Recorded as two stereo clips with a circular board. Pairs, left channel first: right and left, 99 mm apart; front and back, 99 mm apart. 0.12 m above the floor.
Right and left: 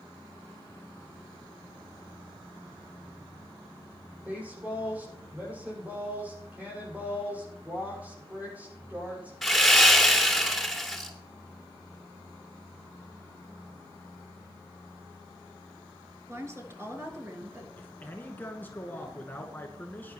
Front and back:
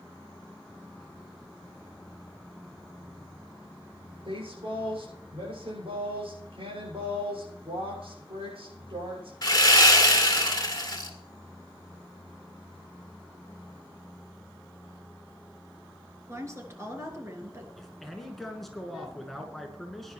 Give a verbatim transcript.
Baseballs, medicine balls, cannonballs, rocks, bricks, darts. Florence looked all about the room, but... If any guns go off without my permission,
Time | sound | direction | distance
4.2 | a woman speaking | 165° left | 7 m
9.4 | sawing | straight ahead | 1.9 m
16.3 | a woman speaking | 135° left | 2 m
17.8 | a man speaking | 85° right | 1.5 m